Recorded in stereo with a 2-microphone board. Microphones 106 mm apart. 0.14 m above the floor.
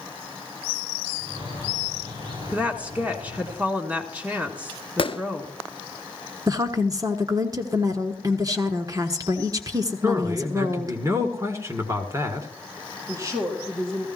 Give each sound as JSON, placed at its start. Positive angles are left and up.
{"t": 1.2, "sound": "a bird", "side_deg": -50, "distance_m": 8.5}
{"t": 2.5, "sound": "a woman speaking", "side_deg": -15, "distance_m": 1.7}
{"t": 5.0, "sound": "a gunshot", "side_deg": 55, "distance_m": 0.7}
{"t": 6.5, "sound": "a woman speaking", "side_deg": -35, "distance_m": 1.3}
{"t": 10.0, "sound": "a man speaking", "side_deg": -30, "distance_m": 1.7}
{"t": 13.1, "sound": "a woman speaking", "side_deg": -35, "distance_m": 4.0}